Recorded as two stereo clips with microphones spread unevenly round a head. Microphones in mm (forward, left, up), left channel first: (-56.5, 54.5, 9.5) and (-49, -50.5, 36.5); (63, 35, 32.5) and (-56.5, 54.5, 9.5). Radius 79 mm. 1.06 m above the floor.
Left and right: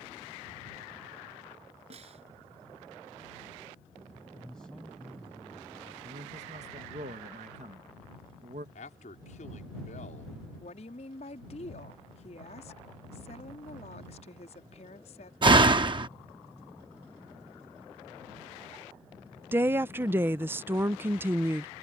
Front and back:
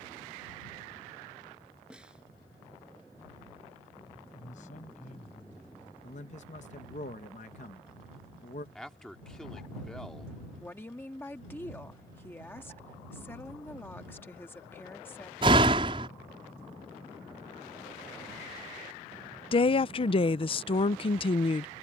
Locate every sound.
1.9 s a snare drum: 105° right
4.3 s a man speaking: 5° left
6.0 s a man speaking: 50° right
8.8 s a man speaking: 75° left
10.6 s a woman speaking: 65° left
15.4 s a door slam: 130° right
19.5 s a woman speaking: 5° right